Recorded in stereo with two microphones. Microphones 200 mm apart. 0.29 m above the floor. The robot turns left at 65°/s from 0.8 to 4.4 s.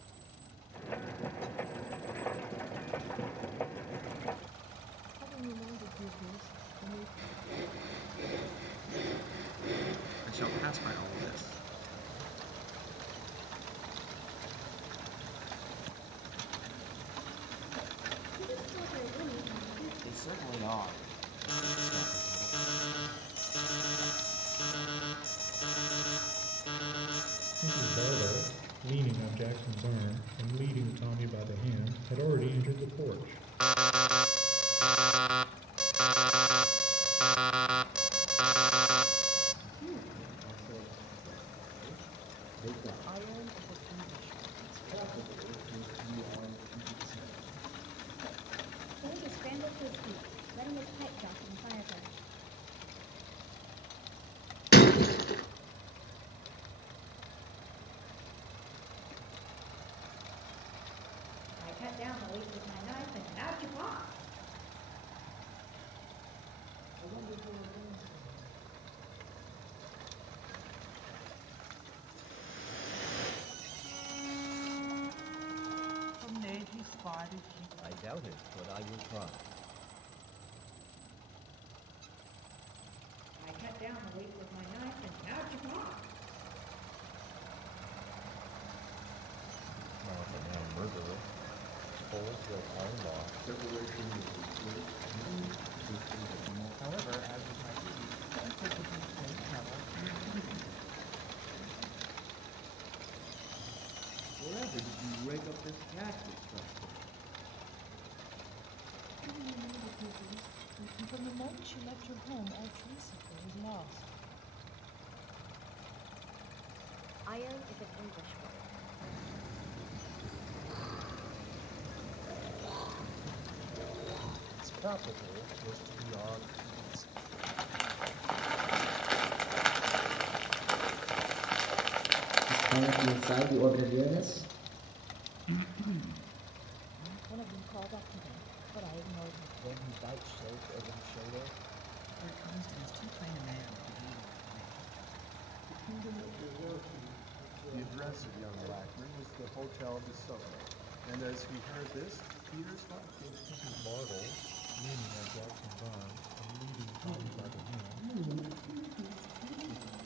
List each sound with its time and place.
5.2 s a woman speaking: 20° right (ahead or behind), 0.9 m
7.2 s breathing: 65° right (ahead or behind), 5 m
10.3 s a man speaking: 70° right (ahead or behind), 3 m
18.4 s a woman speaking: 65° left (ahead or behind), 6 m
20.0 s a man speaking: 25° left (ahead or behind), 2.0 m
21.5 s an alarm: 25° left (ahead or behind), 4 m
27.6 s a man speaking: 40° right (ahead or behind), 4 m
33.6 s an alarm: 5° right (ahead or behind), 1.0 m
39.6 s a man speaking: 15° left (ahead or behind), 5.5 m
43.1 s a woman speaking: 30° right (ahead or behind), 1.5 m
44.6 s a man speaking: 60° right (ahead or behind), 8 m
49.0 s a woman speaking: 45° right (ahead or behind), 1.9 m
54.7 s breaking glass: 55° left (ahead or behind), 0.9 m
61.6 s a woman speaking: 5° left (ahead or behind), 7.5 m
67.0 s a woman speaking: 50° right (ahead or behind), 9 m
72.2 s a whoosh: 80° left, 8.5 m
73.8 s a violin: 65° left (ahead or behind), 2 m
76.2 s a woman speaking: 5° right (ahead or behind), 1.9 m
77.8 s a man speaking: 5° right (ahead or behind), 1.1 m
83.4 s a woman speaking: 45° right (ahead or behind), 7 m
90.0 s a man speaking: 30° right (ahead or behind), 1.5 m
93.4 s a man speaking: 10° left (ahead or behind), 5.5 m
96.8 s a man speaking: 5° right (ahead or behind), 1.4 m
99.9 s breathing: 70° right (ahead or behind), 9.5 m
104.4 s a man speaking: 10° left (ahead or behind), 4 m
109.2 s a woman speaking: 70° right (ahead or behind), 2.5 m
111.0 s a woman speaking: 35° left (ahead or behind), 1.4 m
117.3 s a woman speaking: 10° right (ahead or behind), 1.1 m
119.0 s laughter: 5° right (ahead or behind), 6 m
124.5 s a man speaking: 20° right (ahead or behind), 1.5 m
127.2 s a rattle: 5° left (ahead or behind), 1.6 m
132.5 s a man speaking: 20° right (ahead or behind), 5 m
135.5 s breathing: 25° left (ahead or behind), 1.6 m
137.3 s a woman speaking: 30° left (ahead or behind), 1.3 m
139.6 s a man speaking: 30° right (ahead or behind), 1.1 m
142.2 s a man speaking: 55° left (ahead or behind), 1.7 m
145.7 s a woman speaking: 80° right, 5.5 m
147.7 s a man speaking: 15° right (ahead or behind), 1.6 m
153.5 s a man speaking: 25° left (ahead or behind), 1.4 m
157.0 s a woman speaking: 80° right, 8.5 m